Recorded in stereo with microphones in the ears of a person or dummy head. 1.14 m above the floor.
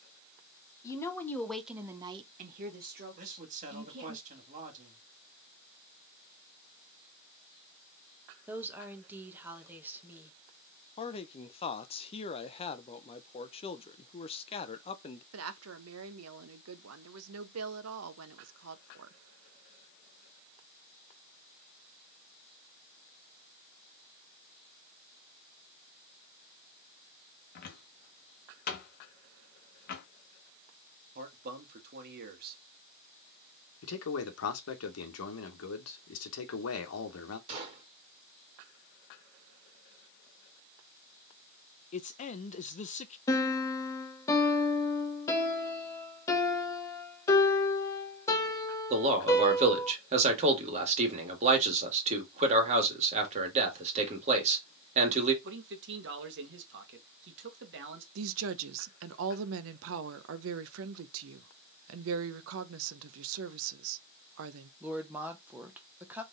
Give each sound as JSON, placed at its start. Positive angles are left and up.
{"t": 0.8, "sound": "a woman speaking", "side_deg": 15, "distance_m": 1.1}
{"t": 3.2, "sound": "a man speaking", "side_deg": -40, "distance_m": 2.0}
{"t": 8.5, "sound": "a woman speaking", "side_deg": -10, "distance_m": 1.0}
{"t": 11.0, "sound": "a man speaking", "side_deg": 25, "distance_m": 0.6}
{"t": 15.3, "sound": "a woman speaking", "side_deg": -75, "distance_m": 0.8}
{"t": 27.6, "sound": "a cupboard door", "side_deg": 55, "distance_m": 0.8}
{"t": 31.1, "sound": "a man speaking", "side_deg": -55, "distance_m": 1.3}
{"t": 33.8, "sound": "a man speaking", "side_deg": 75, "distance_m": 1.0}
{"t": 37.5, "sound": "a gunshot", "side_deg": -30, "distance_m": 2.0}
{"t": 41.9, "sound": "a man speaking", "side_deg": 35, "distance_m": 0.5}
{"t": 43.3, "sound": "a piano", "side_deg": 15, "distance_m": 1.2}
{"t": 48.9, "sound": "a man speaking", "side_deg": -40, "distance_m": 1.8}
{"t": 55.4, "sound": "a man speaking", "side_deg": -65, "distance_m": 1.2}
{"t": 58.1, "sound": "a woman speaking", "side_deg": -75, "distance_m": 0.5}
{"t": 64.8, "sound": "a woman speaking", "side_deg": -5, "distance_m": 0.8}